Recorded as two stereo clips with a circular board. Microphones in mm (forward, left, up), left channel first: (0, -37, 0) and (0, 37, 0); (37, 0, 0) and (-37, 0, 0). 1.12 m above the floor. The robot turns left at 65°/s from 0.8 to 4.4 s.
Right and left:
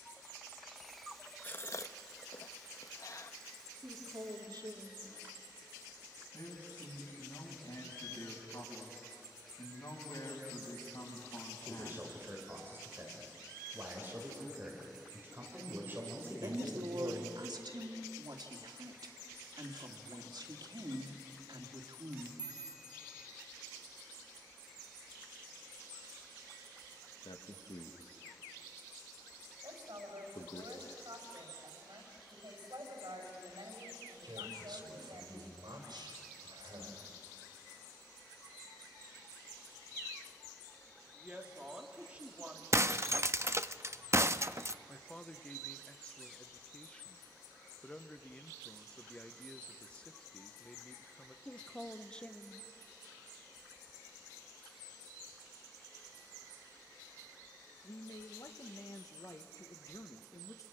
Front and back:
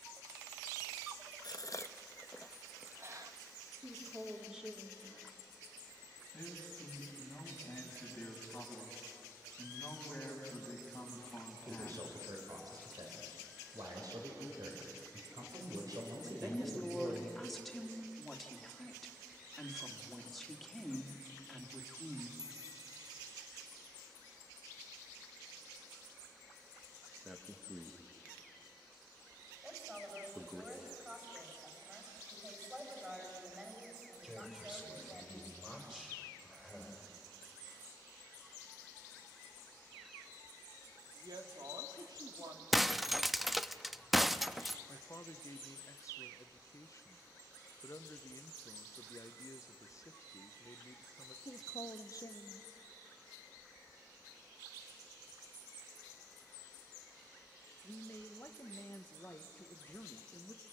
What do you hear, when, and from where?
1.4 s a gasp: 25° right, 0.7 m; by 3.3 s 145° right, 0.7 m
3.8 s a woman speaking: 140° left, 2.5 m; by 5.1 s 100° left, 2.5 m
6.3 s a man speaking: 80° right, 7.5 m
11.6 s a man speaking: 150° left, 3.5 m
16.4 s a woman speaking: 90° left, 2.5 m
22.4 s a chime: 165° left, 1.8 m
27.2 s a man speaking: 95° right, 1.4 m
29.6 s a woman speaking: 105° left, 7 m
34.2 s a man speaking: 100° left, 5 m
41.1 s a woman speaking: 165° left, 2.5 m
42.7 s breaking glass: 90° left, 0.5 m
44.9 s a man speaking: 20° right, 0.8 m
51.5 s a woman speaking: 15° right, 0.9 m
57.8 s a man speaking: 60° right, 1.0 m